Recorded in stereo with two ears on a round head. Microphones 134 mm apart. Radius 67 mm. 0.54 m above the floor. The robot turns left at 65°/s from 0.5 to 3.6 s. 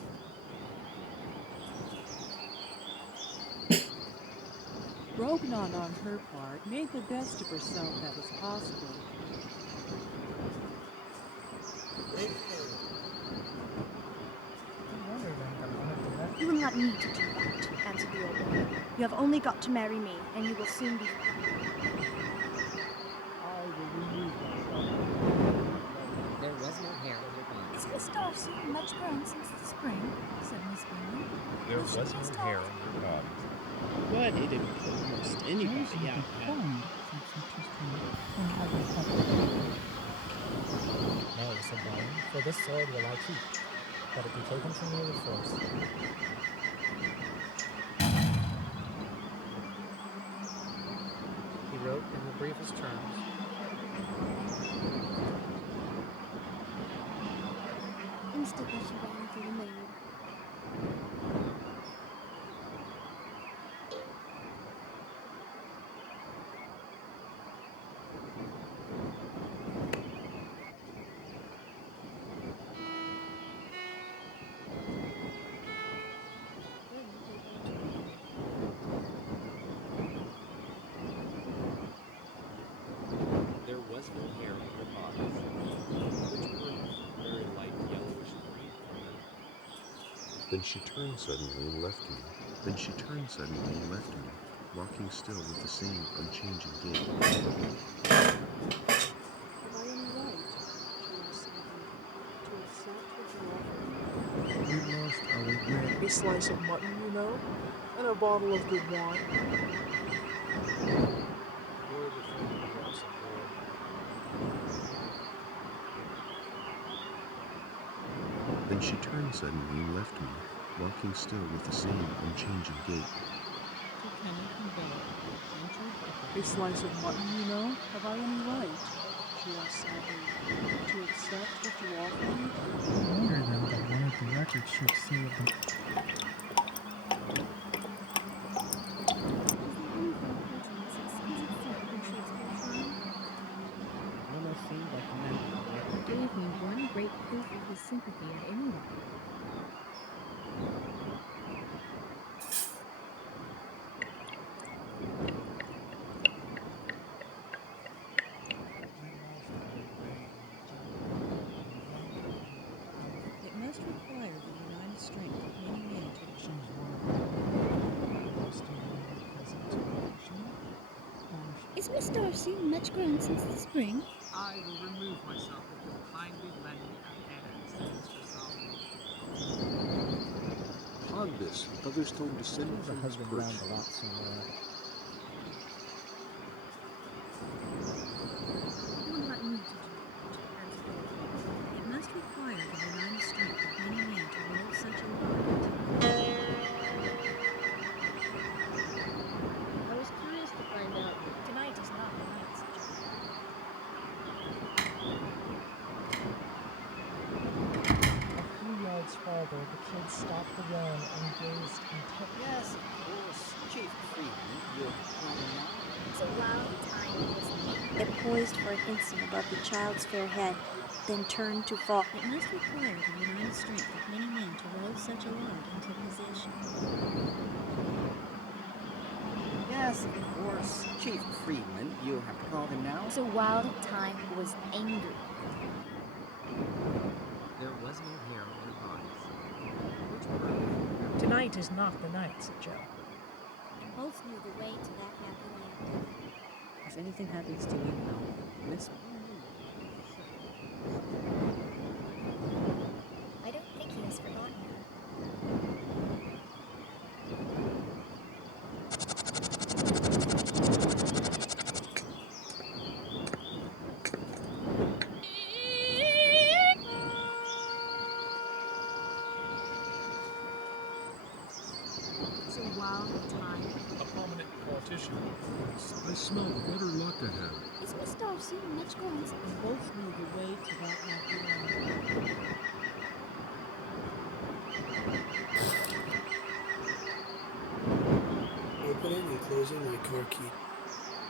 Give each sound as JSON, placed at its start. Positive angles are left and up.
{"t": 3.7, "sound": "a snare drum", "side_deg": -40}
{"t": 5.2, "sound": "a woman speaking", "side_deg": 10}
{"t": 12.1, "sound": "a blender", "side_deg": -70}
{"t": 14.9, "sound": "a man speaking", "side_deg": 25}
{"t": 16.4, "sound": "a woman speaking", "side_deg": -5}
{"t": 23.4, "sound": "a woman speaking", "side_deg": 20}
{"t": 26.4, "sound": "a man speaking", "side_deg": -40}
{"t": 27.7, "sound": "a woman speaking", "side_deg": 15}
{"t": 31.7, "sound": "a man speaking", "side_deg": 65}
{"t": 34.1, "sound": "a woman speaking", "side_deg": -55}
{"t": 35.6, "sound": "a woman speaking", "side_deg": -40}
{"t": 38.1, "sound": "ticking", "side_deg": 40}
{"t": 41.3, "sound": "a man speaking", "side_deg": -35}
{"t": 48.0, "sound": "a door slam", "side_deg": 45}
{"t": 51.7, "sound": "a man speaking", "side_deg": -10}
{"t": 58.3, "sound": "a woman speaking", "side_deg": 5}
{"t": 63.9, "sound": "a cowbell", "side_deg": -40}
{"t": 69.9, "sound": "a clap", "side_deg": 65}
{"t": 72.7, "sound": "a violin", "side_deg": -70}
{"t": 76.9, "sound": "a woman speaking", "side_deg": 80}
{"t": 83.7, "sound": "a man speaking", "side_deg": -40}
{"t": 90.5, "sound": "a man speaking", "side_deg": 35}
{"t": 92.7, "sound": "a man speaking", "side_deg": 5}
{"t": 96.9, "sound": "a squeak", "side_deg": -55}
{"t": 99.6, "sound": "a woman speaking", "side_deg": -55}
{"t": 104.7, "sound": "a man speaking", "side_deg": 20}
{"t": 106.0, "sound": "a woman speaking", "side_deg": -30}
{"t": 111.9, "sound": "a man speaking", "side_deg": 30}
{"t": 118.7, "sound": "a man speaking", "side_deg": -70}
{"t": 124.0, "sound": "a woman speaking", "side_deg": 80}
{"t": 126.3, "sound": "a woman speaking", "side_deg": 10}
{"t": 127.9, "sound": "a woman speaking", "side_deg": -5}
{"t": 132.9, "sound": "a man speaking", "side_deg": 65}
{"t": 134.5, "sound": "dripping", "side_deg": 30}
{"t": 139.7, "sound": "a woman speaking", "side_deg": 15}
{"t": 144.1, "sound": "a man speaking", "side_deg": -60}
{"t": 145.9, "sound": "a woman speaking", "side_deg": 85}
{"t": 152.4, "sound": "cutlery clinking", "side_deg": -80}
{"t": 154.0, "sound": "dripping", "side_deg": 10}
{"t": 159.0, "sound": "a man speaking", "side_deg": 70}
{"t": 163.4, "sound": "a woman speaking", "side_deg": -35}
{"t": 166.4, "sound": "a woman speaking", "side_deg": 30}
{"t": 171.8, "sound": "a woman speaking", "side_deg": -45}
{"t": 174.3, "sound": "a woman speaking", "side_deg": 0}
{"t": 180.9, "sound": "a man speaking", "side_deg": 25}
{"t": 182.7, "sound": "a man speaking", "side_deg": -60}
{"t": 189.0, "sound": "a woman speaking", "side_deg": -10}
{"t": 191.7, "sound": "a woman speaking", "side_deg": 85}
{"t": 196.0, "sound": "a piano", "side_deg": -55}
{"t": 199.8, "sound": "a woman speaking", "side_deg": 75}
{"t": 201.4, "sound": "a woman speaking", "side_deg": -45}
{"t": 204.8, "sound": "a door slam", "side_deg": -75}
{"t": 208.4, "sound": "a woman speaking", "side_deg": -45}
{"t": 212.4, "sound": "a man speaking", "side_deg": 45}
{"t": 216.1, "sound": "a woman speaking", "side_deg": -65}
{"t": 218.0, "sound": "a woman speaking", "side_deg": -5}
{"t": 222.1, "sound": "a woman speaking", "side_deg": -45}
{"t": 229.7, "sound": "a man speaking", "side_deg": -15}
{"t": 233.1, "sound": "a woman speaking", "side_deg": -25}
{"t": 237.6, "sound": "a man speaking", "side_deg": 25}
{"t": 241.2, "sound": "a woman speaking", "side_deg": 65}
{"t": 243.8, "sound": "a woman speaking", "side_deg": 25}
{"t": 246.8, "sound": "a man speaking", "side_deg": -20}
{"t": 249.0, "sound": "a man speaking", "side_deg": 70}
{"t": 253.4, "sound": "a woman speaking", "side_deg": 45}
{"t": 258.9, "sound": "typing on a keyboard", "side_deg": 30}
{"t": 262.0, "sound": "chopping", "side_deg": -20}
{"t": 265.2, "sound": "singing", "side_deg": -45}
{"t": 266.8, "sound": "a flute", "side_deg": 35}
{"t": 272.5, "sound": "a woman speaking", "side_deg": 25}
{"t": 274.0, "sound": "a man speaking", "side_deg": -65}
{"t": 276.0, "sound": "a man speaking", "side_deg": 70}
{"t": 277.8, "sound": "a woman speaking", "side_deg": 30}
{"t": 279.4, "sound": "a woman speaking", "side_deg": 50}
{"t": 285.6, "sound": "a zipper", "side_deg": 80}
{"t": 288.8, "sound": "keys jangling", "side_deg": 55}